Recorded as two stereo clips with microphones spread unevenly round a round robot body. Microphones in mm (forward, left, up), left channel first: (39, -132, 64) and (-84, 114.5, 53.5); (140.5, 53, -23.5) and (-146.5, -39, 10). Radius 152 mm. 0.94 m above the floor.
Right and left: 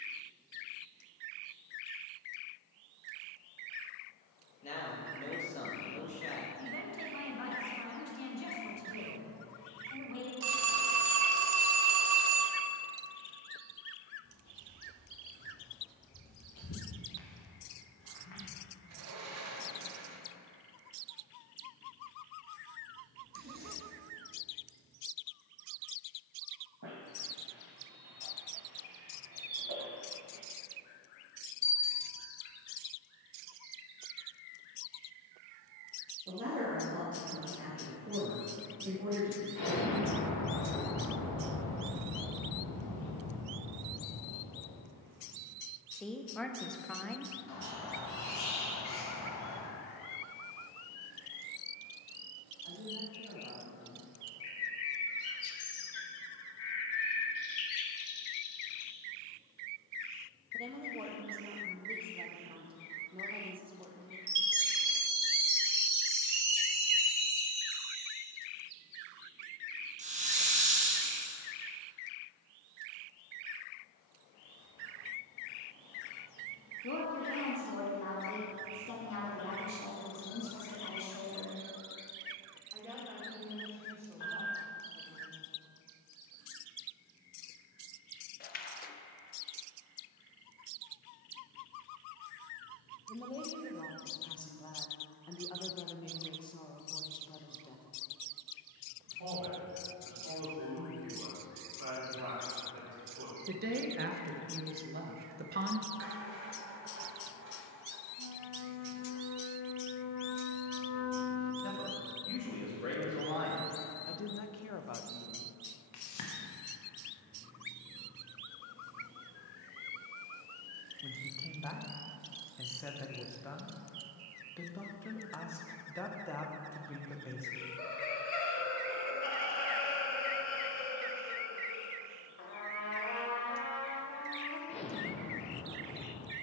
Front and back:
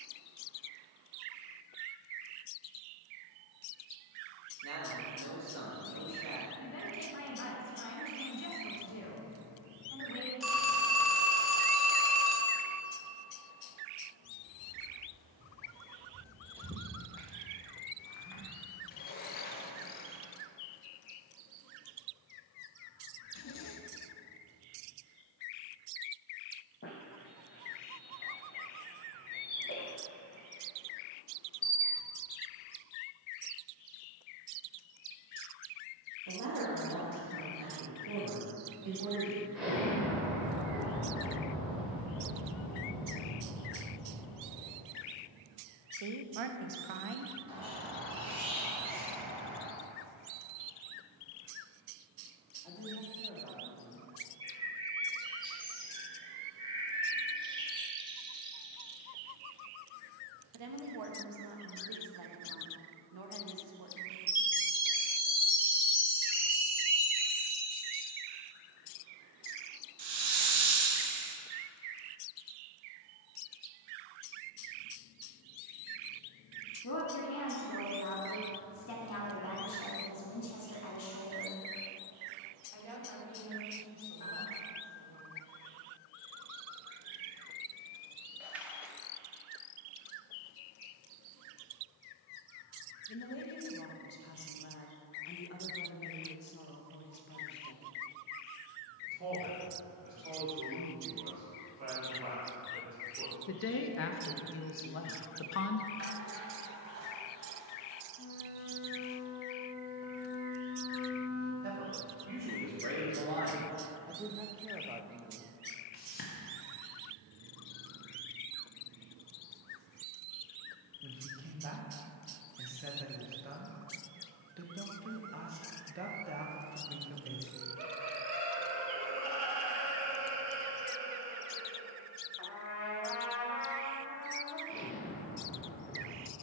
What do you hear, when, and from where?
4.6 s a man speaking: 125° right, 1.7 m
6.6 s a woman speaking: 30° right, 1.8 m
10.4 s a phone ringing: 105° left, 1.0 m
14.2 s footsteps: 140° left, 1.9 m; by 18.6 s 65° right, 3 m
18.8 s a sliding door: 80° left, 0.7 m
23.2 s a zipper: 60° left, 0.5 m
26.8 s a squeak: 75° left, 2.0 m
31.6 s a bell: 50° right, 1.6 m
36.3 s a man speaking: 175° left, 1.6 m
39.5 s an explosion: 75° right, 1.5 m
45.9 s a woman speaking: 150° right, 0.8 m
47.5 s a squeak: 90° right, 1.9 m
52.6 s a woman speaking: 100° left, 1.5 m
54.4 s a bird: 85° right, 0.9 m
60.5 s a woman speaking: 175° right, 1.2 m
64.3 s a chime: 110° left, 2 m
70.0 s a hiss: straight behind, 1.1 m
76.8 s a woman speaking: 25° right, 1.4 m
82.7 s a woman speaking: 160° right, 2.5 m
84.2 s a piano: 50° right, 1.9 m
88.4 s a splash: 70° right, 0.7 m
93.1 s a woman speaking: 5° left, 0.8 m
99.0 s a man speaking: 135° left, 3 m
103.5 s a woman speaking: 65° left, 0.7 m
106.0 s a rattle: 160° left, 1.5 m
108.2 s a flute: 35° right, 0.7 m
111.6 s a man speaking: 100° right, 1.5 m
114.1 s a woman speaking: 85° right, 0.6 m
115.9 s a whoosh: 40° right, 1.1 m
121.0 s a man speaking: 135° right, 0.9 m
127.5 s laughter: 125° right, 1.6 m
132.4 s a trumpet: 15° right, 1.7 m
134.7 s an explosion: 10° right, 0.6 m